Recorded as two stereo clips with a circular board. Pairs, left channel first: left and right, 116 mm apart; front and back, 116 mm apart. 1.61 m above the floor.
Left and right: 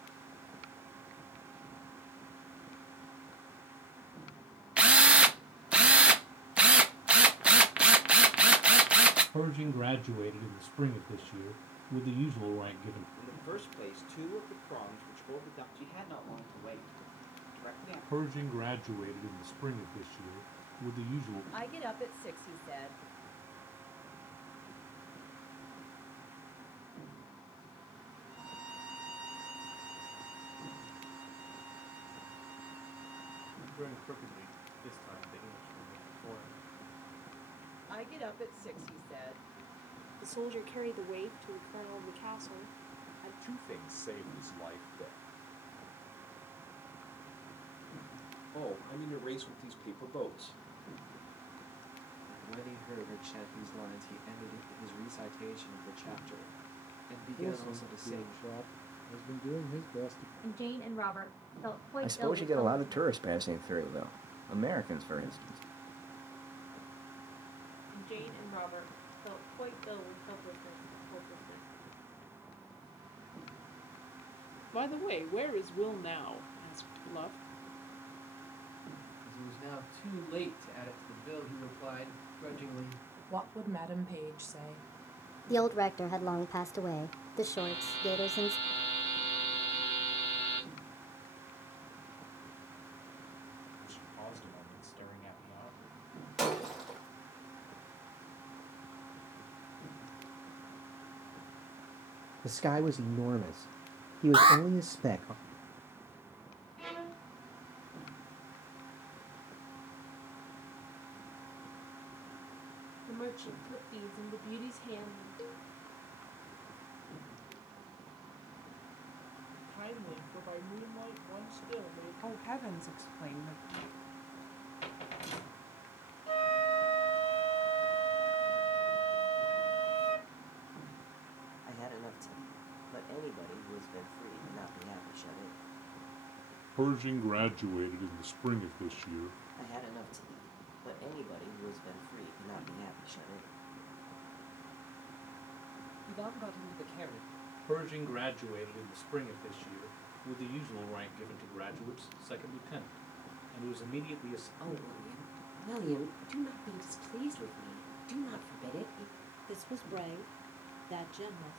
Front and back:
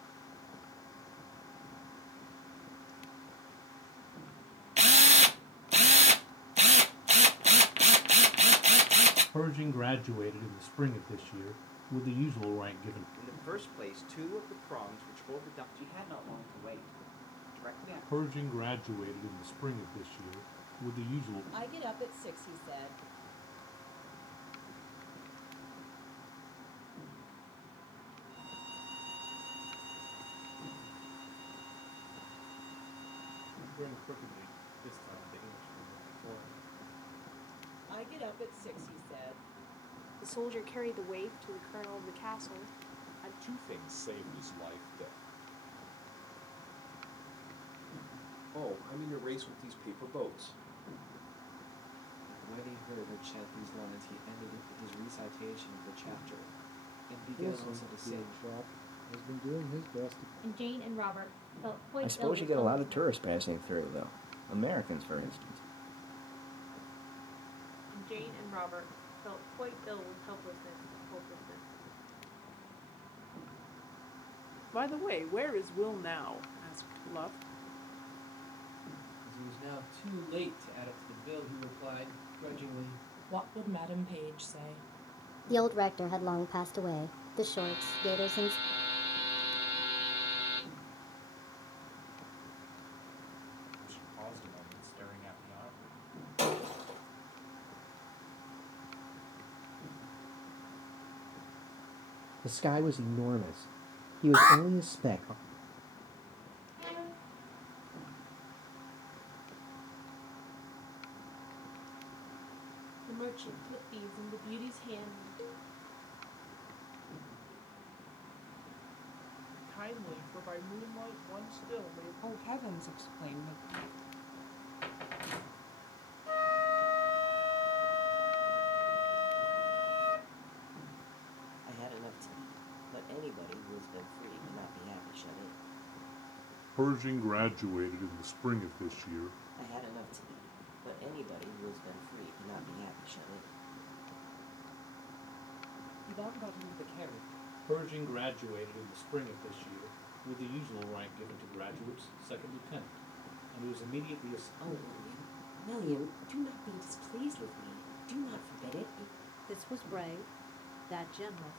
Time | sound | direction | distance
4.8 | a drill | 170° right | 0.9 m
9.3 | a man speaking | 65° right | 0.8 m
13.2 | a man speaking | 85° left | 1.4 m
15.8 | a man speaking | 120° left | 2.5 m
18.1 | a man speaking | 50° right | 0.8 m
21.5 | a woman speaking | 165° left | 0.8 m
28.3 | a violin | 175° right | 4 m
33.6 | a man speaking | 175° left | 1.2 m
37.9 | a woman speaking | 170° right | 1.7 m
40.2 | a woman speaking | 85° right | 0.8 m
43.4 | a man speaking | 160° left | 1.3 m
48.5 | a man speaking | 125° left | 1.8 m
52.3 | a man speaking | 175° right | 2.5 m
57.4 | a man speaking | 145° left | 0.7 m
60.4 | a woman speaking | 155° left | 1.8 m
62.0 | a man speaking | 140° right | 0.7 m
67.9 | a woman speaking | 100° left | 2.5 m
74.7 | a woman speaking | 70° left | 0.8 m
79.2 | a man speaking | 165° left | 3 m
83.3 | a woman speaking | 155° right | 1.5 m
85.5 | a woman speaking | 40° left | 0.6 m
87.6 | a buzzer | 115° left | 2.5 m
93.8 | a man speaking | 110° left | 2.5 m
96.4 | breaking glass | straight behind | 3.5 m
102.4 | a man speaking | 145° right | 0.5 m
104.3 | an alarm | 115° right | 1.2 m
106.8 | a violin | 175° left | 1.0 m
113.1 | a woman speaking | 150° left | 3 m
115.4 | a cowbell | 40° left | 0.7 m
119.6 | a woman speaking | 100° right | 1.4 m
122.2 | a woman speaking | 25° left | 0.7 m
123.7 | a cupboard door | 75° left | 2.0 m
126.3 | a flute | 120° left | 3 m
131.7 | a man speaking | 155° left | 1.2 m
136.8 | a man speaking | 120° right | 0.6 m
139.6 | a man speaking | 140° left | 2 m
146.1 | a man speaking | straight behind | 3 m
147.7 | a man speaking | straight behind | 2 m
154.6 | a woman speaking | 170° right | 3 m
159.5 | a woman speaking | 100° right | 0.9 m